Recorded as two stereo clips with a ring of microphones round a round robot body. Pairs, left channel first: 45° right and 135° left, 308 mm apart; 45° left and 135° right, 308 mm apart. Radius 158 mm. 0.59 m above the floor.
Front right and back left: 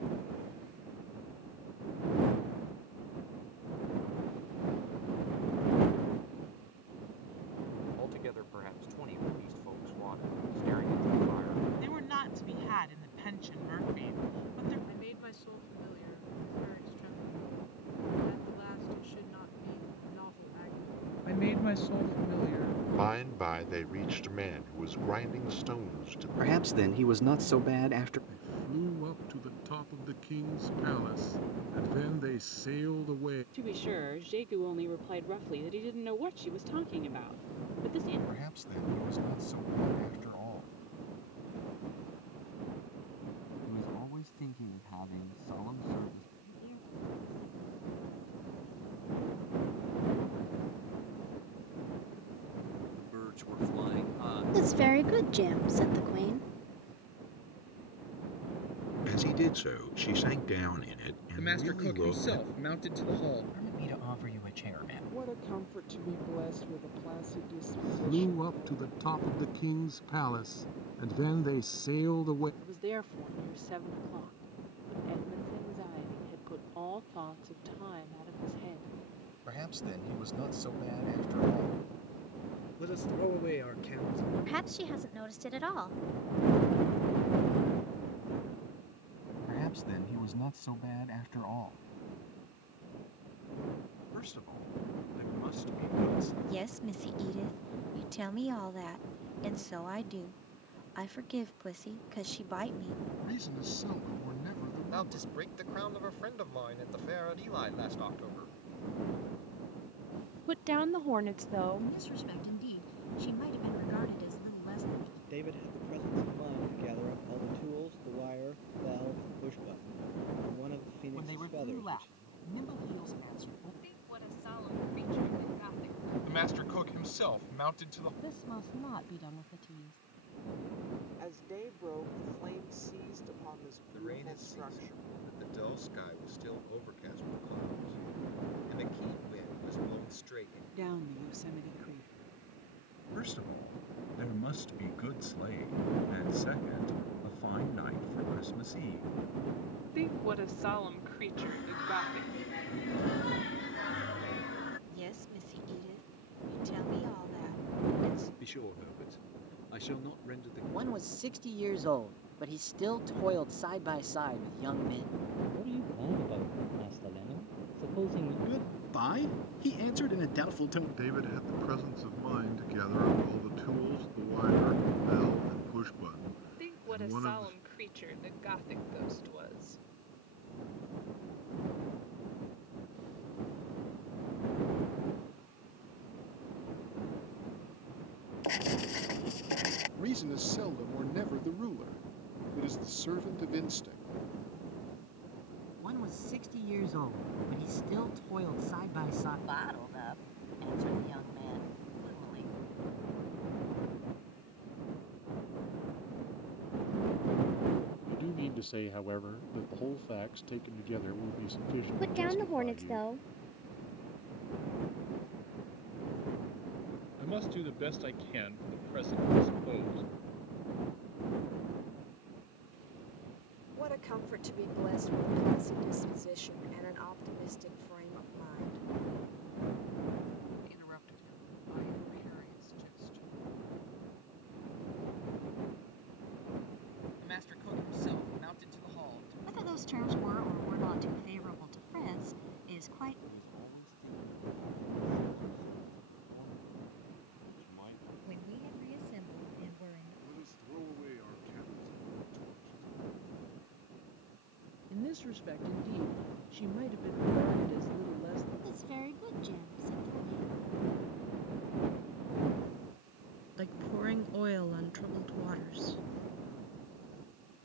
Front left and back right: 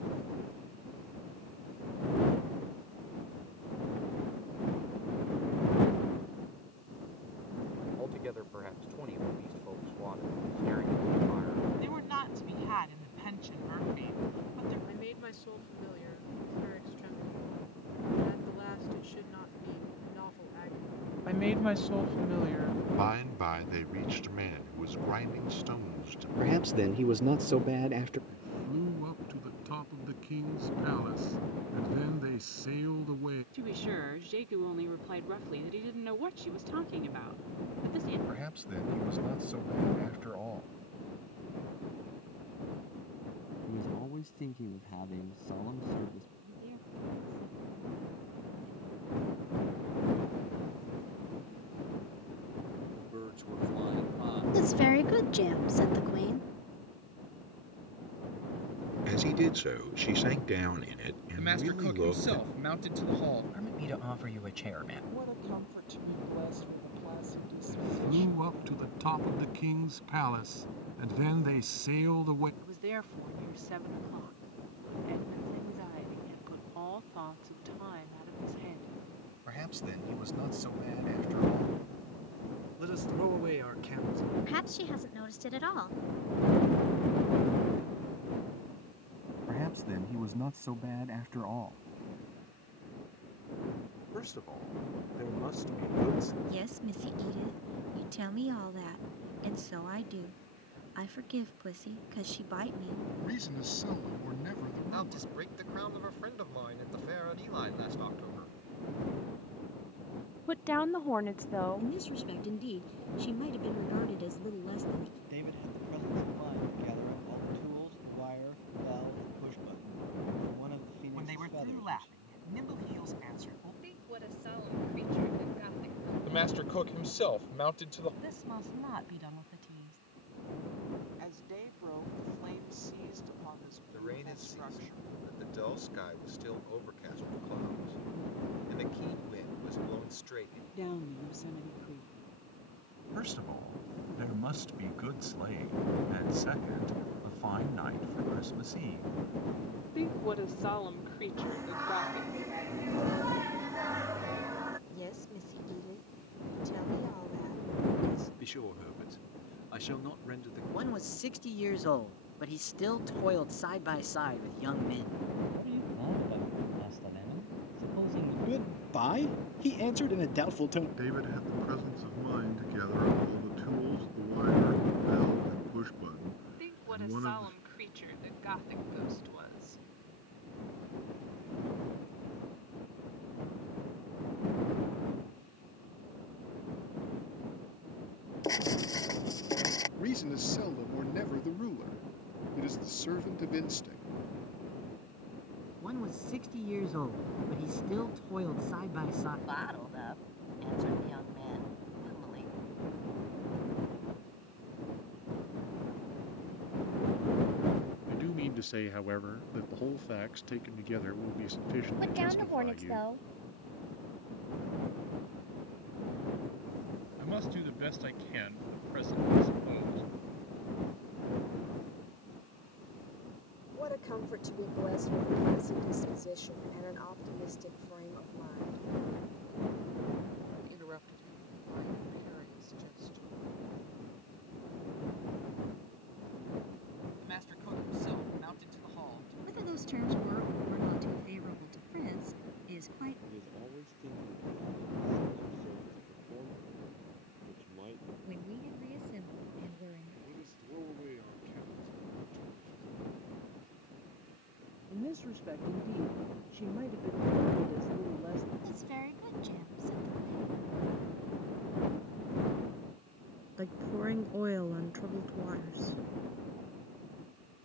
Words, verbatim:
Altogether, perhaps twenty beast folk squatted, staring at the fire. They were not to be had in the pension, Murphy. But there... I made my soul familiar with her extremity. At the last it should not be novel agony. I made my soul familiar. By and by they reached a man who was grinding stones to... Perhaps then he was not so bad after... They flew up to the top of the king's palace, and then they sailed away. To be sure, Jegu only replied roughly that he didn't know what she was talking about. But this... Perhaps then he was not so bad after all. He was always thinking of having solemn service. The birds were flying high. That's very good, Jim, said the queen. As he did so, she sank down in it and the master really cook looked himself mounted to the hall. Permit me to offer you a chair, ma'am. What a comfort to be blessed with a placid disposition. Flew up to the top of the king's palace, and then they sailed away. I was therefore near seven o'clock, but Edmund's anxiety had put all thoughts of time out of his head. Perhaps then he was not so bad after all. Let us throw away our candles. Perhaps she hasn't noticed it at all. Perhaps then he was not so bad after all. First of all, there must be witnesses. Yes, Missy Edith, you tell me all that, and so I do. I forgive Pussy, 'cause she bite me. Reason is seldom or never the ruler. Thou didst break the crown of a friend of mine at the fair at Ely last October. Put down the hornets, though. In this respect, indeed, she might have been regarded as little less than... David had the presence of mind to gather up all the tools, the wire, the valve, the push button, and one of the phoenix's When they were through laughing, Nimbleheels answered, think what a solemn creature brings out. The master cook himself mounted to the... This must not be done with the teas. As day broke, the flames seized upon this beautiful The rain had ceased, but the dull sky was still overcast with clouds, and the keen wind was blowing straight in. Down in Yosemite Creek. First of all, there must be good sleighing, and second, a fine night for Christmas Eve. Think what a solemn creature the Gothic. Yes, Missy Edith, you tell me all that. Be sure, Herbert, I shall not render the... One was sixty years old, but he still toiled side by side with young men. What do you want about Master Lennon? Supposing... Goodbye? He answered in a doubtful tone. David had the presence of mind to gather up all the tools, the wire, valve, and push button. Think what a solemn the... creature the Gothic ghost was. Reason is seldom or never the ruler. It is the servant of instinct. One was sixty years old, but he still toiled side by side. Bottled up, answered the young man, gloomily. You do mean to say, however, that the whole facts taken together will be sufficient Put to justify you... Put down the hornets, though. I must do the best I can for the present, I suppose. What a comfort to be blessed with a placid disposition and an optimistic frame of mind. Interrupted him by an imperious gesture. The master cook himself mounted to the hall. Whether those terms were or were not too favorable to France is quite... He is always thinking of When we had reassembled and were in... Let us throw away our candles and our torches. In this respect, indeed, she might have been regarded as little less than... That's very good, Jim, said the queen. Like pouring oil on troubled waters.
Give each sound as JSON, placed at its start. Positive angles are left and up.
{"t": 8.0, "sound": "a man speaking", "azimuth_deg": 140}
{"t": 11.8, "sound": "a woman speaking", "azimuth_deg": -170}
{"t": 14.9, "sound": "a woman speaking", "azimuth_deg": -5}
{"t": 21.3, "sound": "a woman speaking", "azimuth_deg": -50}
{"t": 22.9, "sound": "a man speaking", "azimuth_deg": -140}
{"t": 26.4, "sound": "a man speaking", "azimuth_deg": 160}
{"t": 28.3, "sound": "a man speaking", "azimuth_deg": -170}
{"t": 33.5, "sound": "a woman speaking", "azimuth_deg": -160}
{"t": 38.3, "sound": "a man speaking", "azimuth_deg": -50}
{"t": 43.7, "sound": "a man speaking", "azimuth_deg": -20}
{"t": 46.4, "sound": "a woman speaking", "azimuth_deg": -90}
{"t": 52.9, "sound": "a man speaking", "azimuth_deg": 150}
{"t": 54.5, "sound": "a woman speaking", "azimuth_deg": 85}
{"t": 59.1, "sound": "a man speaking", "azimuth_deg": -85}
{"t": 61.4, "sound": "a man speaking", "azimuth_deg": -105}
{"t": 63.5, "sound": "a man speaking", "azimuth_deg": -45}
{"t": 65.1, "sound": "a woman speaking", "azimuth_deg": -130}
{"t": 67.7, "sound": "a man speaking", "azimuth_deg": -125}
{"t": 72.6, "sound": "a woman speaking", "azimuth_deg": -150}
{"t": 79.5, "sound": "a man speaking", "azimuth_deg": -150}
{"t": 82.8, "sound": "a man speaking", "azimuth_deg": -100}
{"t": 84.5, "sound": "a woman speaking", "azimuth_deg": 45}
{"t": 89.5, "sound": "a man speaking", "azimuth_deg": -55}
{"t": 94.1, "sound": "a man speaking", "azimuth_deg": -35}
{"t": 96.4, "sound": "a woman speaking", "azimuth_deg": -135}
{"t": 103.2, "sound": "a man speaking", "azimuth_deg": -5}
{"t": 104.9, "sound": "a man speaking", "azimuth_deg": 180}
{"t": 110.5, "sound": "a woman speaking", "azimuth_deg": 120}
{"t": 111.8, "sound": "a woman speaking", "azimuth_deg": -25}
{"t": 115.3, "sound": "a man speaking", "azimuth_deg": -160}
{"t": 121.2, "sound": "a man speaking", "azimuth_deg": -120}
{"t": 123.8, "sound": "a woman speaking", "azimuth_deg": -75}
{"t": 126.3, "sound": "a man speaking", "azimuth_deg": -25}
{"t": 128.2, "sound": "a woman speaking", "azimuth_deg": -120}
{"t": 131.2, "sound": "a woman speaking", "azimuth_deg": -145}
{"t": 133.9, "sound": "a man speaking", "azimuth_deg": 0}
{"t": 140.7, "sound": "a woman speaking", "azimuth_deg": 115}
{"t": 143.1, "sound": "a man speaking", "azimuth_deg": -95}
{"t": 149.9, "sound": "a woman speaking", "azimuth_deg": 115}
{"t": 151.4, "sound": "singing", "azimuth_deg": -60}
{"t": 154.9, "sound": "a woman speaking", "azimuth_deg": 125}
{"t": 158.4, "sound": "a man speaking", "azimuth_deg": 5}
{"t": 160.7, "sound": "a man speaking", "azimuth_deg": 65}
{"t": 165.5, "sound": "a man speaking", "azimuth_deg": -150}
{"t": 168.5, "sound": "a man speaking", "azimuth_deg": -15}
{"t": 171.0, "sound": "a man speaking", "azimuth_deg": 175}
{"t": 176.6, "sound": "a woman speaking", "azimuth_deg": -165}
{"t": 188.4, "sound": "writing", "azimuth_deg": -35}
{"t": 190.0, "sound": "a man speaking", "azimuth_deg": 80}
{"t": 195.8, "sound": "a man speaking", "azimuth_deg": 140}
{"t": 199.5, "sound": "a woman speaking", "azimuth_deg": 135}
{"t": 208.1, "sound": "a man speaking", "azimuth_deg": 20}
{"t": 212.0, "sound": "a woman speaking", "azimuth_deg": -135}
{"t": 217.2, "sound": "a man speaking", "azimuth_deg": -155}
{"t": 223.8, "sound": "a woman speaking", "azimuth_deg": 125}
{"t": 230.6, "sound": "a woman speaking", "azimuth_deg": -60}
{"t": 237.2, "sound": "a man speaking", "azimuth_deg": -170}
{"t": 239.5, "sound": "a woman speaking", "azimuth_deg": 165}
{"t": 243.3, "sound": "a man speaking", "azimuth_deg": -65}
{"t": 248.2, "sound": "a woman speaking", "azimuth_deg": 160}
{"t": 250.2, "sound": "a man speaking", "azimuth_deg": 165}
{"t": 254.9, "sound": "a woman speaking", "azimuth_deg": 150}
{"t": 258.6, "sound": "a woman speaking", "azimuth_deg": -150}
{"t": 263.6, "sound": "a woman speaking", "azimuth_deg": 145}